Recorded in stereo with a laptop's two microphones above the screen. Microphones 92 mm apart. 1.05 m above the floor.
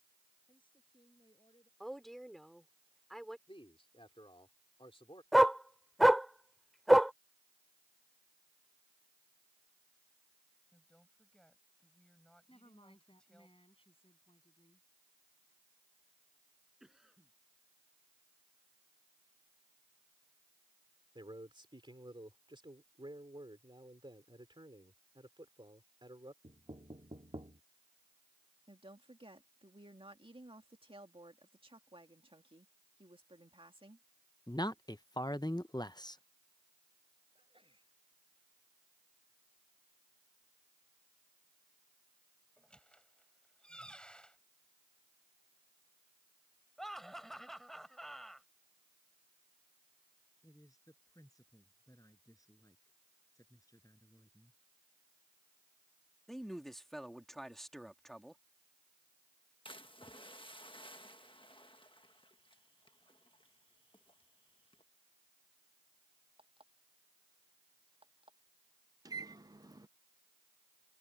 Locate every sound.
0.5 s a woman speaking: 60° left (ahead or behind); by 1.7 s 65° left (ahead or behind)
1.8 s a woman speaking: 5° left (ahead or behind)
3.5 s a man speaking: 80° left
5.3 s a dog barking: centre (ahead or behind)
10.7 s a woman speaking: 10° left (ahead or behind)
12.5 s a woman speaking: 85° left
16.8 s a cough: 5° right (ahead or behind)
21.1 s a man speaking: 60° right (ahead or behind)
26.4 s knocking: 80° right
28.7 s a woman speaking: 75° right (ahead or behind)
34.5 s a man speaking: 50° left (ahead or behind)
37.4 s a sneeze: 75° right (ahead or behind)
42.6 s a squeak: 10° left (ahead or behind)
46.8 s laughter: 5° left (ahead or behind)
50.4 s a woman speaking: 40° left (ahead or behind)
56.3 s a man speaking: 5° left (ahead or behind)
59.6 s a splash: 70° left (ahead or behind)
66.4 s an alarm clock: 75° right (ahead or behind)
69.0 s a microwave: 40° right (ahead or behind)